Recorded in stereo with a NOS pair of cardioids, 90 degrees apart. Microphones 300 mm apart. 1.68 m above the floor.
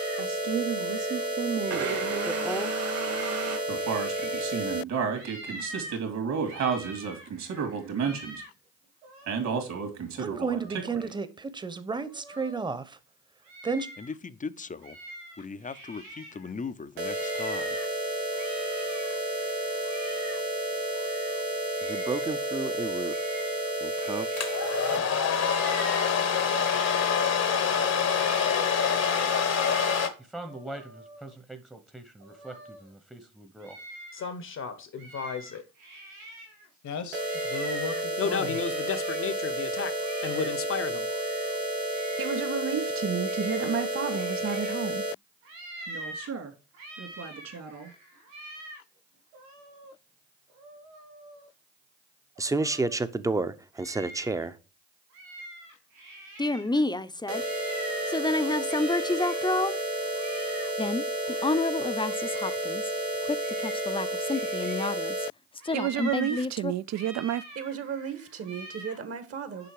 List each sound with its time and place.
0.2 s a woman speaking: 70° right, 1.2 m; by 2.7 s 15° left, 0.7 m
1.7 s a blender: 60° right, 2 m
3.7 s a man speaking: 65° right, 2.5 m
10.2 s a woman speaking: 15° right, 0.9 m
14.0 s a man speaking: 25° left, 0.5 m
21.8 s a man speaking: 15° right, 0.6 m
24.4 s a hair dryer: 55° left, 1.1 m
30.2 s a man speaking: straight ahead, 0.9 m
34.1 s a woman speaking: 65° left, 1.1 m
36.8 s a man speaking: 70° left, 1.3 m
38.2 s a man speaking: 45° left, 0.8 m
42.2 s a woman speaking: 45° right, 1.6 m
45.9 s a woman speaking: 60° right, 2.5 m
52.4 s a man speaking: 10° right, 0.7 m
56.4 s a woman speaking: 15° left, 0.6 m
60.8 s a woman speaking: 20° left, 0.5 m
65.7 s a woman speaking: 60° right, 0.5 m
67.5 s a woman speaking: 50° right, 1.4 m